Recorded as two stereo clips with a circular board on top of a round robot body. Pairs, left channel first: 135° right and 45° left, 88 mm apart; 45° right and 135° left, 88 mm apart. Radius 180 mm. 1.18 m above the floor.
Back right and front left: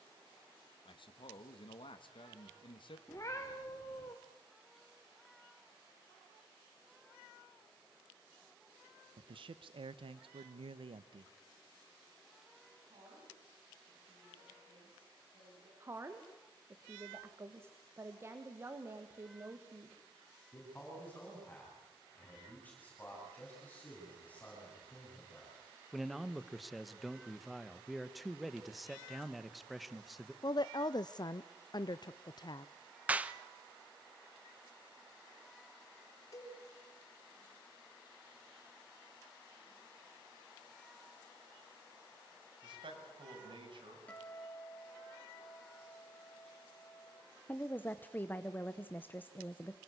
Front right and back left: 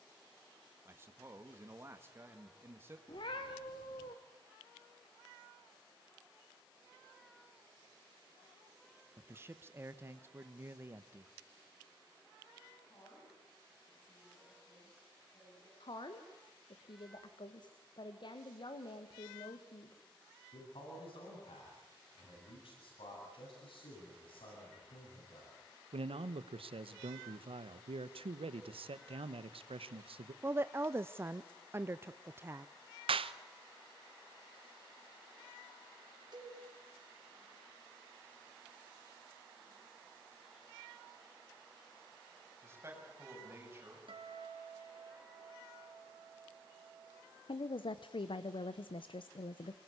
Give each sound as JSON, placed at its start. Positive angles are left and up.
{"t": 0.8, "sound": "a man speaking", "azimuth_deg": -160, "distance_m": 1.6}
{"t": 3.1, "sound": "a cat meowing", "azimuth_deg": -75, "distance_m": 1.0}
{"t": 9.2, "sound": "a man speaking", "azimuth_deg": 70, "distance_m": 0.9}
{"t": 12.8, "sound": "a woman speaking", "azimuth_deg": 10, "distance_m": 10.0}
{"t": 15.8, "sound": "a woman speaking", "azimuth_deg": -15, "distance_m": 1.9}
{"t": 20.5, "sound": "a man speaking", "azimuth_deg": -60, "distance_m": 9.0}
{"t": 25.9, "sound": "a man speaking", "azimuth_deg": 135, "distance_m": 1.2}
{"t": 30.4, "sound": "a woman speaking", "azimuth_deg": -165, "distance_m": 0.7}
{"t": 33.1, "sound": "a clap", "azimuth_deg": 120, "distance_m": 0.9}
{"t": 36.3, "sound": "a cowbell", "azimuth_deg": 170, "distance_m": 6.0}
{"t": 42.6, "sound": "a man speaking", "azimuth_deg": 70, "distance_m": 7.0}
{"t": 44.1, "sound": "a guitar", "azimuth_deg": 150, "distance_m": 4.0}
{"t": 47.5, "sound": "a woman speaking", "azimuth_deg": -65, "distance_m": 1.0}